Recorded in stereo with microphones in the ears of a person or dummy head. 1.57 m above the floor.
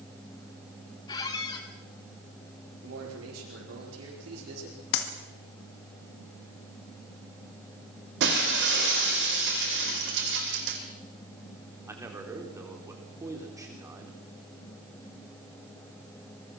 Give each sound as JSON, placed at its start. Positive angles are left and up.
{"t": 1.1, "sound": "a squeak", "side_deg": 25, "distance_m": 3.0}
{"t": 2.8, "sound": "a man speaking", "side_deg": -90, "distance_m": 5.5}
{"t": 4.9, "sound": "a clap", "side_deg": 70, "distance_m": 2.0}
{"t": 8.2, "sound": "breaking glass", "side_deg": -65, "distance_m": 2.5}
{"t": 11.9, "sound": "a man speaking", "side_deg": -20, "distance_m": 4.0}